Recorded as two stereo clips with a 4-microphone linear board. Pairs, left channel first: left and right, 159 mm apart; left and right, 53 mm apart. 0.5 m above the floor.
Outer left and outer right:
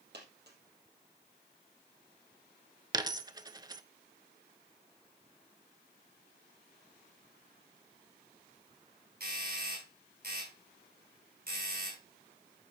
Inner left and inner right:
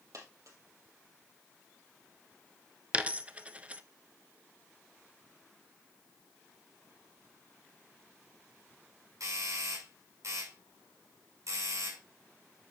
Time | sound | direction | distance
0.1 | a dropped coin | 80° right | 3 m
2.9 | a dropped coin | 25° right (ahead or behind) | 0.6 m
9.2 | a doorbell | 70° right (ahead or behind) | 5.5 m